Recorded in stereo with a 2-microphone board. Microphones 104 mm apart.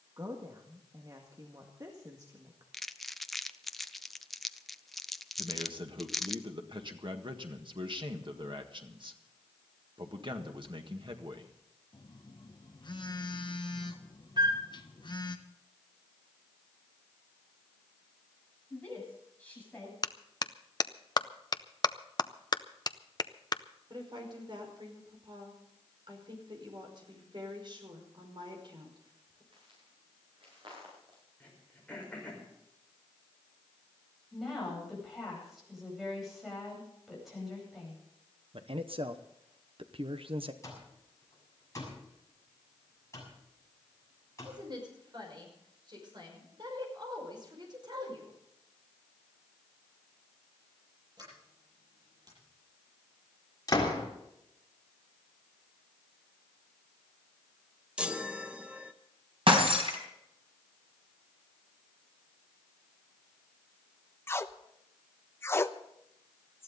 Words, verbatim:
Go down and ask him what this instrument. The mayor said hopefully that the Petrograd regiments were ashamed of their actions. Propaganda was making headway. This, she said. But if I do that for you, Papa, I think that you ought to be very sure on my account. Now the past is a very sad but tender thing. But in itself, the pure sincerity. Isn't it funny, she exclaimed, that I always forget to tell you.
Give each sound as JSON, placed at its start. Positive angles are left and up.
{"t": 0.2, "sound": "a woman speaking", "side_deg": -35, "distance_m": 1.8}
{"t": 2.7, "sound": "crumpling", "side_deg": 0, "distance_m": 0.6}
{"t": 5.4, "sound": "a man speaking", "side_deg": -50, "distance_m": 1.6}
{"t": 11.9, "sound": "a phone buzzing", "side_deg": 45, "distance_m": 1.3}
{"t": 14.4, "sound": "a flute", "side_deg": -50, "distance_m": 2.5}
{"t": 18.7, "sound": "a woman speaking", "side_deg": 15, "distance_m": 9.0}
{"t": 20.0, "sound": "a clap", "side_deg": 40, "distance_m": 0.6}
{"t": 23.9, "sound": "a woman speaking", "side_deg": -50, "distance_m": 5.0}
{"t": 29.5, "sound": "footsteps", "side_deg": -60, "distance_m": 8.0}
{"t": 31.4, "sound": "throat clearing", "side_deg": 10, "distance_m": 5.0}
{"t": 34.3, "sound": "a woman speaking", "side_deg": 0, "distance_m": 10.0}
{"t": 38.5, "sound": "a man speaking", "side_deg": -60, "distance_m": 0.9}
{"t": 40.6, "sound": "an alarm clock", "side_deg": 30, "distance_m": 7.0}
{"t": 44.5, "sound": "a woman speaking", "side_deg": -45, "distance_m": 6.0}
{"t": 51.2, "sound": "a sliding door", "side_deg": -40, "distance_m": 10.0}
{"t": 53.7, "sound": "a door slam", "side_deg": 40, "distance_m": 3.5}
{"t": 58.0, "sound": "a chime", "side_deg": -10, "distance_m": 0.9}
{"t": 59.5, "sound": "breaking glass", "side_deg": -60, "distance_m": 3.5}
{"t": 64.3, "sound": "tape being pulled", "side_deg": 25, "distance_m": 0.7}